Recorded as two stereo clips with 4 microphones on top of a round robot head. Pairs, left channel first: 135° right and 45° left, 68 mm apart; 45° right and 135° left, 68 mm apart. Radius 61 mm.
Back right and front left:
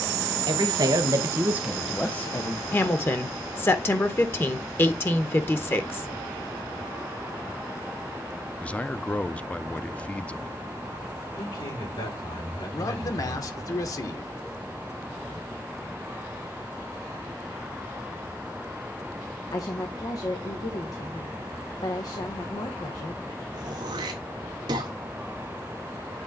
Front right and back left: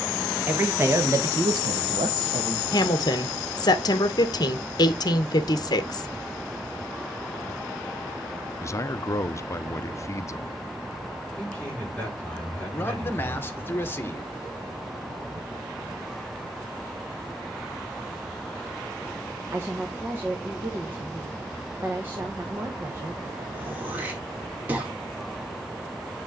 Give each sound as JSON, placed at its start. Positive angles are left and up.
{"t": 0.5, "sound": "a man speaking", "azimuth_deg": 70, "distance_m": 1.3}
{"t": 2.7, "sound": "a woman speaking", "azimuth_deg": -75, "distance_m": 0.8}
{"t": 8.6, "sound": "a man speaking", "azimuth_deg": -70, "distance_m": 0.6}
{"t": 11.4, "sound": "a man speaking", "azimuth_deg": -115, "distance_m": 5.5}
{"t": 12.7, "sound": "a man speaking", "azimuth_deg": -100, "distance_m": 1.2}
{"t": 19.5, "sound": "a woman speaking", "azimuth_deg": -165, "distance_m": 1.1}
{"t": 23.5, "sound": "throat clearing", "azimuth_deg": 70, "distance_m": 1.2}